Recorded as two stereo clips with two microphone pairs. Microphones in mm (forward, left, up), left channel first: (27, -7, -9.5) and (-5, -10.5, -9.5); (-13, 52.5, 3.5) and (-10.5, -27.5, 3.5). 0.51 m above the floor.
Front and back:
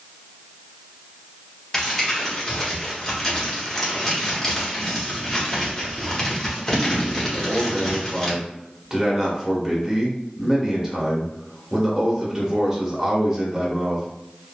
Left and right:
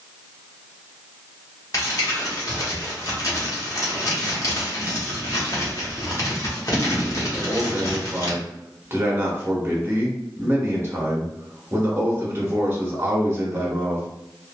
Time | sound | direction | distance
1.7 | crumpling | 80° left | 0.9 m
7.3 | a man speaking | 115° right | 0.9 m